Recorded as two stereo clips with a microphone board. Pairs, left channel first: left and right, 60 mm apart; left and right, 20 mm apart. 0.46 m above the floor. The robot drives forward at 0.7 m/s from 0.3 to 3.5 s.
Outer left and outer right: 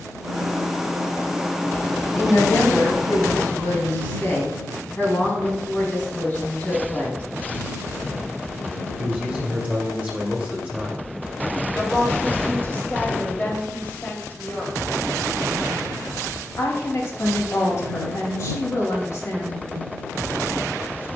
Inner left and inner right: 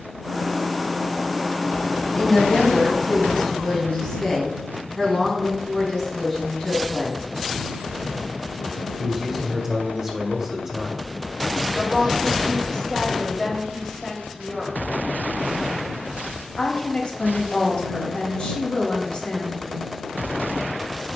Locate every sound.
2.2 s a woman speaking: 40° left (ahead or behind), 2.5 m; by 7.2 s 30° left (ahead or behind), 3 m
9.0 s a man speaking: 20° right (ahead or behind), 1.8 m
11.7 s a woman speaking: 30° left (ahead or behind), 2 m
16.6 s a woman speaking: 60° left (ahead or behind), 2.5 m